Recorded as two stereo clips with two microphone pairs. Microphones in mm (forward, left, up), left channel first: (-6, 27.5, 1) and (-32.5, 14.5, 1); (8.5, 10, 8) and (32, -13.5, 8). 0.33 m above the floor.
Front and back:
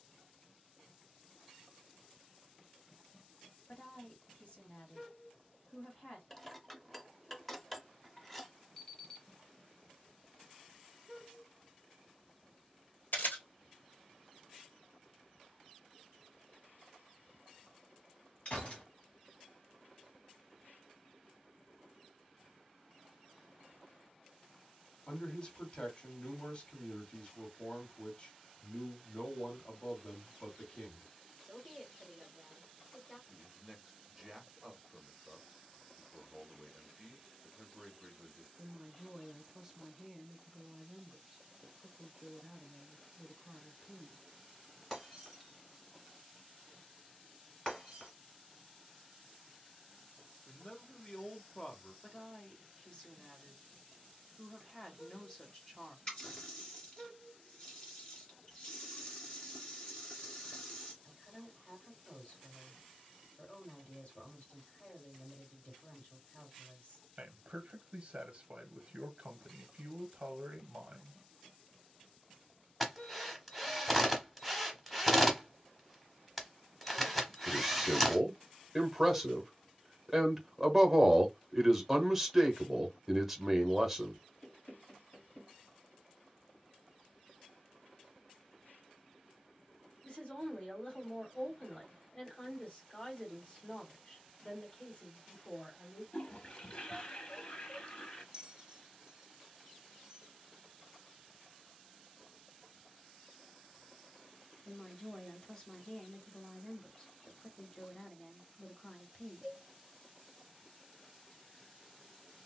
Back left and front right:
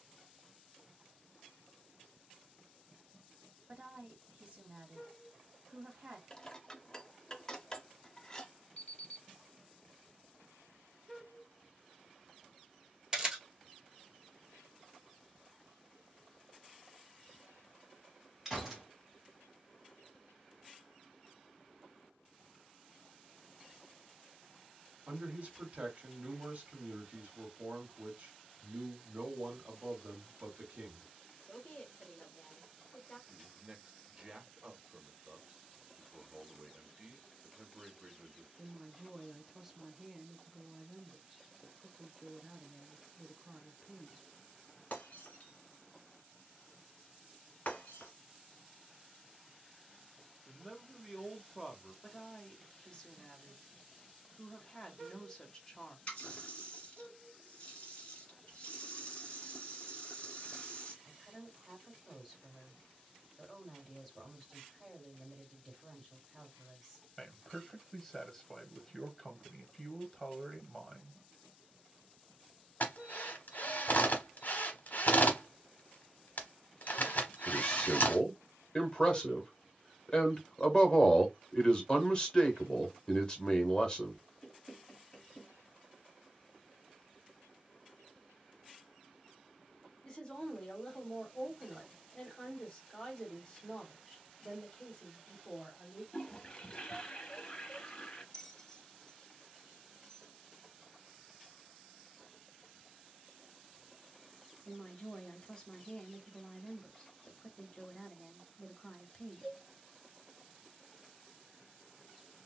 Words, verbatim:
But I, he soon added, who have had Under his protection, numerous communities were formed which knew no one above them but the king. So be it, putting up man. These next jacked up permit buffs, which were hauled away empty, the temporary bridges of... In my joy, I tossed my hand into the live embers, but quickly drew it out again with a cry of pain. Remember the old proverb. But I, he soon added, who have had no such charm. I cut out half her clothes for her. Her own ideas were almost entirely limited to differential calculus. I am perfectly satisfied with your company if you will tolerate mine. It is simple, impressive, and, above all, it is unmistakable in its main lesson. This is only a little more openly and undisguisedly snobbish than the cases before alluded. In my joy, I thrust my hand into the live embers, but quickly drew it out again with a cry of pain.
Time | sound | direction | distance
3.7 | a woman speaking | 15° right | 1.7 m
6.3 | dishes clattering | 105° left | 0.6 m
8.8 | an alarm clock | 95° left | 1.1 m
13.1 | a camera shutter | 25° left | 1.2 m
18.4 | a gunshot | 35° left | 1.9 m
25.1 | a man speaking | 25° right | 1.5 m
31.4 | a woman speaking | 100° left | 1.2 m
33.3 | a man speaking | 85° right | 1.0 m
38.6 | a woman speaking | 100° right | 0.8 m
44.9 | breaking glass | 105° left | 1.7 m
50.5 | a man speaking | 65° left | 1.0 m
52.0 | a woman speaking | 75° left | 1.1 m
56.1 | a running tap | 85° left | 2 m
61.0 | a woman speaking | 45° left | 1.7 m
67.2 | a man speaking | 140° right | 0.9 m
72.8 | a drill | 115° left | 0.8 m
77.5 | a man speaking | 130° left | 1.0 m
84.4 | knocking | 70° left | 1.7 m
90.0 | a woman speaking | 75° left | 2 m
96.1 | a toilet flushing | 75° left | 0.8 m
98.3 | a bell | 175° left | 0.8 m
104.7 | a woman speaking | 80° left | 1.1 m
109.4 | a cowbell | 120° left | 1.4 m